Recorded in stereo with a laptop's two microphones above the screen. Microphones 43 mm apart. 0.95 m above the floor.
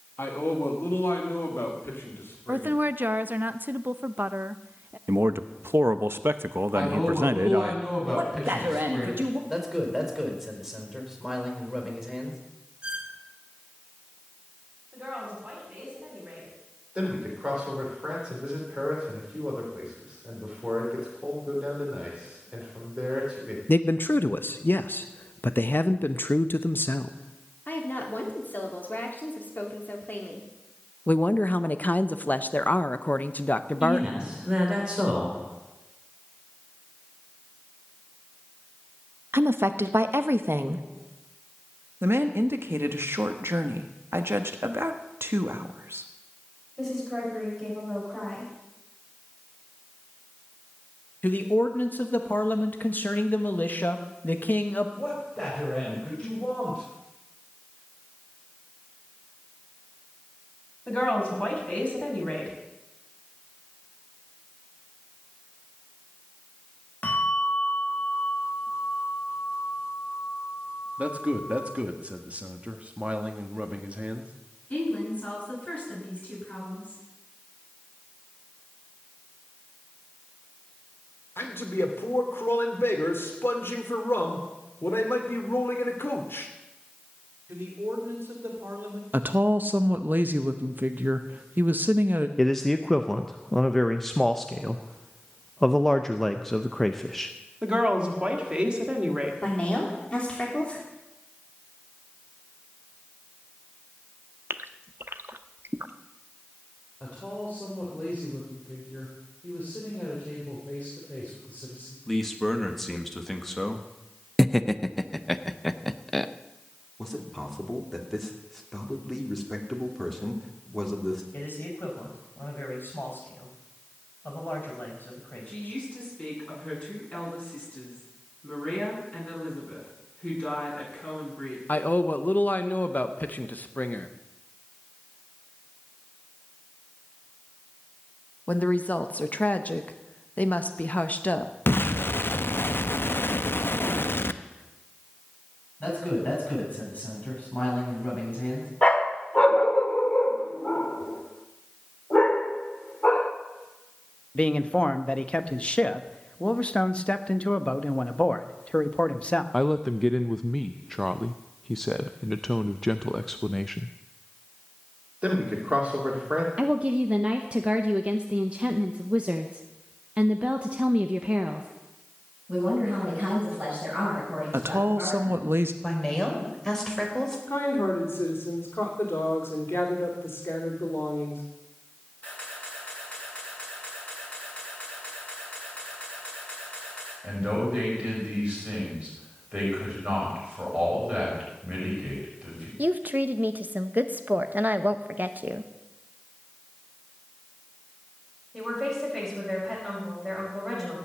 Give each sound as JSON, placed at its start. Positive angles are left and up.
{"t": 0.2, "sound": "a man speaking", "side_deg": 65, "distance_m": 2.0}
{"t": 2.5, "sound": "a woman speaking", "side_deg": -50, "distance_m": 0.5}
{"t": 5.1, "sound": "a man speaking", "side_deg": -70, "distance_m": 0.6}
{"t": 6.8, "sound": "a man speaking", "side_deg": 5, "distance_m": 7.0}
{"t": 8.1, "sound": "a man speaking", "side_deg": -60, "distance_m": 1.9}
{"t": 9.5, "sound": "a man speaking", "side_deg": -5, "distance_m": 5.0}
{"t": 12.8, "sound": "a squeak", "side_deg": -30, "distance_m": 0.9}
{"t": 14.9, "sound": "a woman speaking", "side_deg": -30, "distance_m": 5.5}
{"t": 16.9, "sound": "a man speaking", "side_deg": -20, "distance_m": 3.5}
{"t": 23.7, "sound": "a man speaking", "side_deg": 55, "distance_m": 0.6}
{"t": 27.7, "sound": "a woman speaking", "side_deg": 50, "distance_m": 3.0}
{"t": 31.1, "sound": "a woman speaking", "side_deg": 40, "distance_m": 0.5}
{"t": 33.8, "sound": "a man speaking", "side_deg": -25, "distance_m": 3.0}
{"t": 39.3, "sound": "a woman speaking", "side_deg": -70, "distance_m": 0.9}
{"t": 42.0, "sound": "a woman speaking", "side_deg": -75, "distance_m": 1.2}
{"t": 46.8, "sound": "a woman speaking", "side_deg": -5, "distance_m": 4.0}
{"t": 51.2, "sound": "a man speaking", "side_deg": 50, "distance_m": 1.1}
{"t": 55.0, "sound": "a man speaking", "side_deg": 20, "distance_m": 5.0}
{"t": 60.9, "sound": "a woman speaking", "side_deg": 30, "distance_m": 5.0}
{"t": 67.0, "sound": "a bell", "side_deg": 40, "distance_m": 1.6}
{"t": 71.0, "sound": "a man speaking", "side_deg": -30, "distance_m": 1.4}
{"t": 74.7, "sound": "a woman speaking", "side_deg": 35, "distance_m": 9.5}
{"t": 81.4, "sound": "a man speaking", "side_deg": 70, "distance_m": 2.5}
{"t": 87.5, "sound": "a man speaking", "side_deg": -65, "distance_m": 3.5}
{"t": 89.1, "sound": "a woman speaking", "side_deg": -50, "distance_m": 0.6}
{"t": 92.4, "sound": "a man speaking", "side_deg": 10, "distance_m": 0.6}
{"t": 97.6, "sound": "a woman speaking", "side_deg": -25, "distance_m": 1.7}
{"t": 99.4, "sound": "a woman speaking", "side_deg": 25, "distance_m": 3.0}
{"t": 104.5, "sound": "a gasp", "side_deg": -65, "distance_m": 0.6}
{"t": 107.0, "sound": "a woman speaking", "side_deg": 30, "distance_m": 4.0}
{"t": 112.1, "sound": "a man speaking", "side_deg": 10, "distance_m": 1.5}
{"t": 114.4, "sound": "laughter", "side_deg": 5, "distance_m": 0.7}
{"t": 117.0, "sound": "a man speaking", "side_deg": 5, "distance_m": 3.0}
{"t": 121.3, "sound": "a man speaking", "side_deg": 55, "distance_m": 5.0}
{"t": 125.5, "sound": "a woman speaking", "side_deg": 30, "distance_m": 9.5}
{"t": 131.7, "sound": "a man speaking", "side_deg": 45, "distance_m": 0.9}
{"t": 138.5, "sound": "a woman speaking", "side_deg": 40, "distance_m": 0.7}
{"t": 141.7, "sound": "an explosion", "side_deg": 60, "distance_m": 0.6}
{"t": 145.8, "sound": "a man speaking", "side_deg": 40, "distance_m": 8.5}
{"t": 148.8, "sound": "a dog barking", "side_deg": 30, "distance_m": 1.1}
{"t": 154.3, "sound": "a man speaking", "side_deg": 30, "distance_m": 0.9}
{"t": 159.5, "sound": "a woman speaking", "side_deg": 10, "distance_m": 0.5}
{"t": 165.2, "sound": "a man speaking", "side_deg": -35, "distance_m": 2.5}
{"t": 166.6, "sound": "a woman speaking", "side_deg": -30, "distance_m": 0.8}
{"t": 172.5, "sound": "a woman speaking", "side_deg": -35, "distance_m": 5.5}
{"t": 174.5, "sound": "a woman speaking", "side_deg": -70, "distance_m": 1.0}
{"t": 175.8, "sound": "a woman speaking", "side_deg": 15, "distance_m": 4.0}
{"t": 177.5, "sound": "a woman speaking", "side_deg": 75, "distance_m": 3.0}
{"t": 182.2, "sound": "a camera shutter", "side_deg": 35, "distance_m": 7.0}
{"t": 187.2, "sound": "a man speaking", "side_deg": -25, "distance_m": 5.5}
{"t": 192.8, "sound": "a woman speaking", "side_deg": -45, "distance_m": 1.0}
{"t": 198.5, "sound": "a woman speaking", "side_deg": -5, "distance_m": 5.0}